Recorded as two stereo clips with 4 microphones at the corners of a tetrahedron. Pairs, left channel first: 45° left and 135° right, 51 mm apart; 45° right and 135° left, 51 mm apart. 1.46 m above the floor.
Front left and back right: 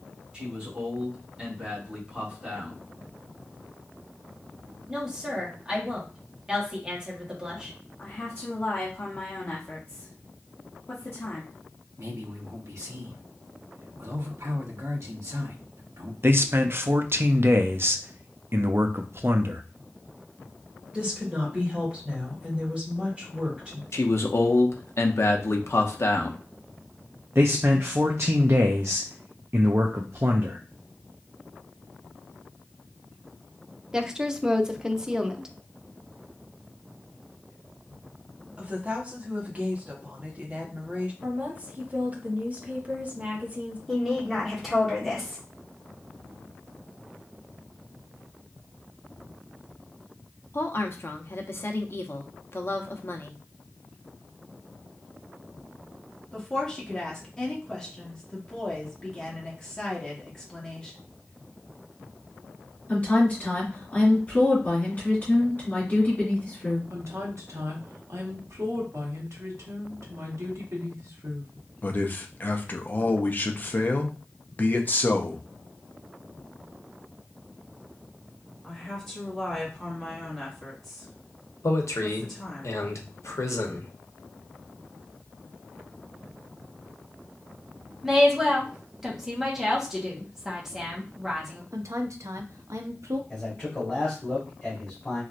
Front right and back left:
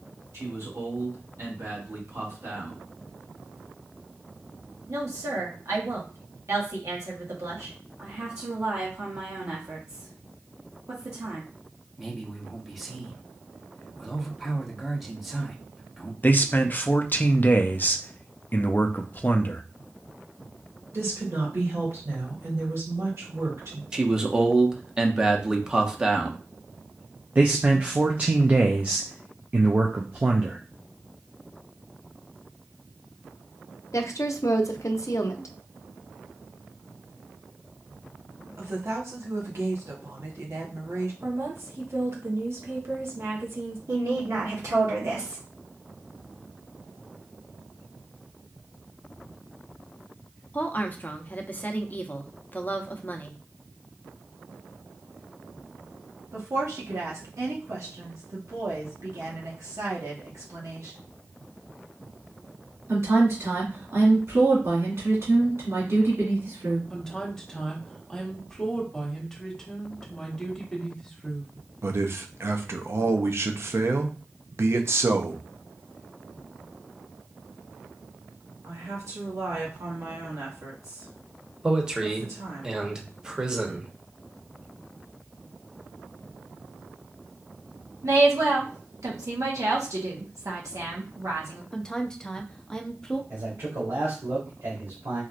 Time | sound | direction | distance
0.3 | a man speaking | 155° left | 2 m
4.9 | a woman speaking | 150° left | 1.7 m
8.0 | a woman speaking | 100° left | 0.9 m
12.0 | a man speaking | 140° right | 1.1 m
16.2 | a man speaking | 100° right | 0.5 m
20.9 | a woman speaking | 150° left | 3 m
23.9 | a man speaking | 60° left | 0.7 m
27.4 | a man speaking | 170° right | 0.5 m
33.9 | a woman speaking | 60° right | 0.6 m
38.6 | a woman speaking | 165° left | 1.1 m
41.2 | a woman speaking | 170° left | 1.1 m
43.9 | a woman speaking | 135° left | 1.3 m
50.5 | a woman speaking | 10° left | 0.7 m
56.3 | a woman speaking | 120° left | 1.5 m
62.9 | a woman speaking | 105° left | 2.5 m
66.9 | a woman speaking | 130° right | 1.4 m
71.8 | a man speaking | 95° left | 0.6 m
78.6 | a woman speaking | 130° left | 2 m
81.6 | a man speaking | 60° left | 0.9 m
88.0 | a woman speaking | 140° left | 1.2 m
91.7 | a woman speaking | 125° right | 0.8 m
93.3 | a man speaking | 125° left | 2 m